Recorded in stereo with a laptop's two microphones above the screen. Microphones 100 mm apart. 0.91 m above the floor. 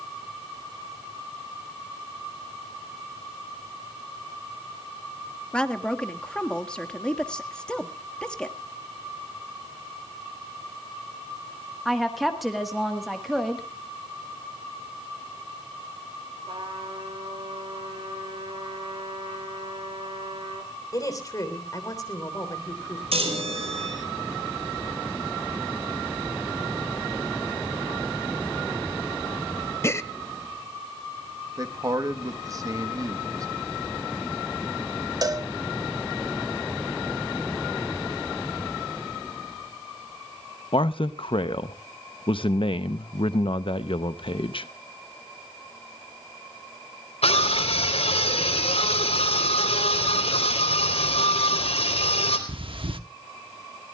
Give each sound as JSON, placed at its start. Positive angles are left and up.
{"t": 5.5, "sound": "a woman speaking", "side_deg": 10, "distance_m": 1.7}
{"t": 11.8, "sound": "a woman speaking", "side_deg": 0, "distance_m": 1.3}
{"t": 16.5, "sound": "a trumpet", "side_deg": -65, "distance_m": 3.0}
{"t": 20.9, "sound": "a woman speaking", "side_deg": 35, "distance_m": 3.5}
{"t": 23.1, "sound": "a chime", "side_deg": -75, "distance_m": 6.5}
{"t": 29.8, "sound": "a gasp", "side_deg": 30, "distance_m": 0.9}
{"t": 31.6, "sound": "a man speaking", "side_deg": -35, "distance_m": 1.1}
{"t": 35.2, "sound": "a cowbell", "side_deg": -35, "distance_m": 1.1}
{"t": 40.7, "sound": "a man speaking", "side_deg": 60, "distance_m": 0.7}
{"t": 47.2, "sound": "a scream", "side_deg": 85, "distance_m": 4.0}
{"t": 52.5, "sound": "breathing", "side_deg": -60, "distance_m": 0.9}